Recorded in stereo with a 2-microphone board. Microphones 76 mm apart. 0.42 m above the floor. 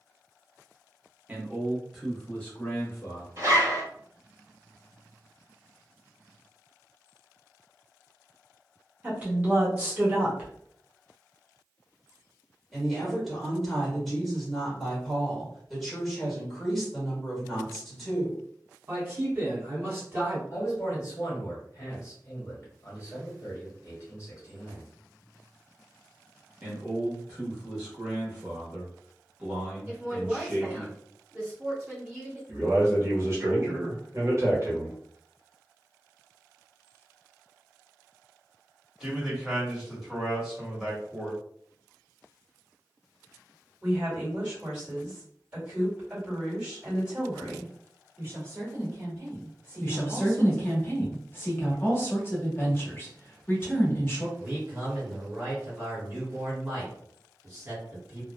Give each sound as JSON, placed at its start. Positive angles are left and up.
{"t": 1.3, "sound": "a man speaking", "side_deg": -20, "distance_m": 0.8}
{"t": 3.4, "sound": "a zipper", "side_deg": -40, "distance_m": 1.3}
{"t": 9.0, "sound": "a woman speaking", "side_deg": -20, "distance_m": 1.1}
{"t": 12.7, "sound": "a woman speaking", "side_deg": 0, "distance_m": 1.4}
{"t": 18.9, "sound": "a man speaking", "side_deg": -30, "distance_m": 1.7}
{"t": 20.5, "sound": "a man speaking", "side_deg": 30, "distance_m": 1.5}
{"t": 26.6, "sound": "a man speaking", "side_deg": -15, "distance_m": 0.9}
{"t": 29.9, "sound": "a woman speaking", "side_deg": -15, "distance_m": 1.2}
{"t": 32.5, "sound": "a man speaking", "side_deg": -40, "distance_m": 1.2}
{"t": 39.0, "sound": "a man speaking", "side_deg": -10, "distance_m": 1.5}
{"t": 43.8, "sound": "a woman speaking", "side_deg": -15, "distance_m": 1.8}
{"t": 48.2, "sound": "a woman speaking", "side_deg": -30, "distance_m": 1.6}
{"t": 49.8, "sound": "a woman speaking", "side_deg": 30, "distance_m": 1.0}
{"t": 54.4, "sound": "a man speaking", "side_deg": -25, "distance_m": 1.9}